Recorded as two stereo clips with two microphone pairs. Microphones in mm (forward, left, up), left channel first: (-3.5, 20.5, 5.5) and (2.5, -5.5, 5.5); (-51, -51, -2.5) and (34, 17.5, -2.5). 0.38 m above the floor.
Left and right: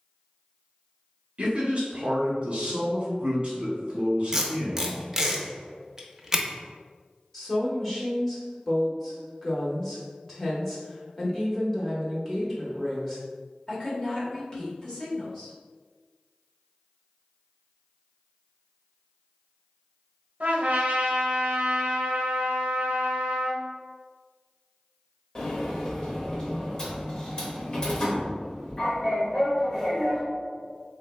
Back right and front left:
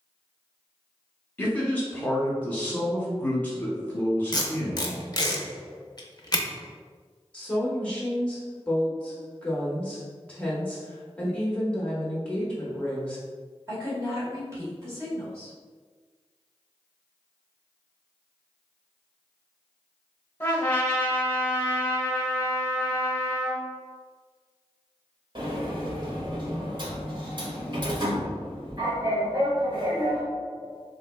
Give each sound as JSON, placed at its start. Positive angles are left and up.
{"t": 1.4, "sound": "a man speaking", "azimuth_deg": -70, "distance_m": 1.1}
{"t": 4.3, "sound": "tape being pulled", "azimuth_deg": -135, "distance_m": 0.5}
{"t": 7.3, "sound": "a woman speaking", "azimuth_deg": 160, "distance_m": 0.8}
{"t": 13.7, "sound": "a woman speaking", "azimuth_deg": 60, "distance_m": 1.5}
{"t": 20.4, "sound": "a trumpet", "azimuth_deg": -75, "distance_m": 0.7}
{"t": 25.4, "sound": "a sliding door", "azimuth_deg": 55, "distance_m": 0.9}